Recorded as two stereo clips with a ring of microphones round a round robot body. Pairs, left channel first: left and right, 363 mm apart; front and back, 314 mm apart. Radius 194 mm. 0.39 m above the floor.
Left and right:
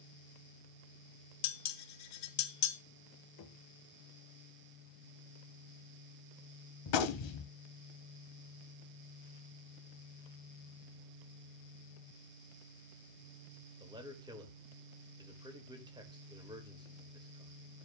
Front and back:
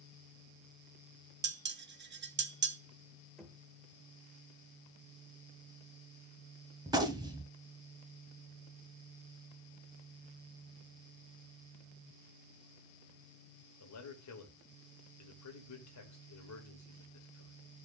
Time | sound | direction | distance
1.4 | dishes clattering | 125° left | 0.9 m
3.4 | knocking | 85° left | 1.4 m
6.9 | a gunshot | 100° left | 1.1 m
13.8 | a man speaking | 15° right | 1.6 m